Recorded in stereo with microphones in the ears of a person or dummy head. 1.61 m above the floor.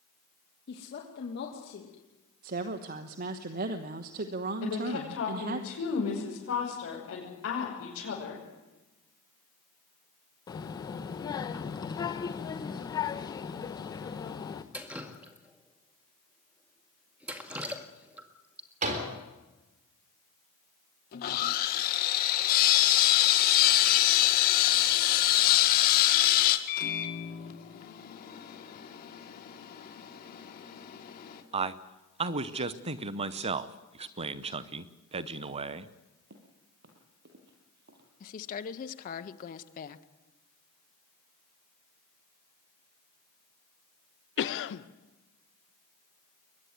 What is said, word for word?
He swept the multitude. Several times Master Meadow Mouse took the wrong and turn and kept talking and had to Missus Foster and at each other. No, Happy Blizzard's parachute was I, I was just thinking of myself, explained Chunky, edging away. As he started his car, he glanced back.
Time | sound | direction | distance
0.7 | a woman speaking | 55° left (ahead or behind) | 2.5 m
2.4 | a woman speaking | 50° right (ahead or behind) | 1.0 m
4.6 | a woman speaking | 80° left | 6.5 m
10.5 | a child speaking | 20° left (ahead or behind) | 0.8 m
14.7 | dripping | 10° right (ahead or behind) | 2.0 m
18.8 | a door slam | 45° right (ahead or behind) | 4 m
21.1 | sawing | 50° left (ahead or behind) | 2.0 m
26.7 | a microwave | 45° left (ahead or behind) | 3 m
31.5 | a man speaking | 30° right (ahead or behind) | 0.8 m
36.3 | footsteps | 50° right (ahead or behind) | 2.5 m
38.2 | a woman speaking | 45° left (ahead or behind) | 1.5 m
44.4 | a cough | 65° left (ahead or behind) | 1.3 m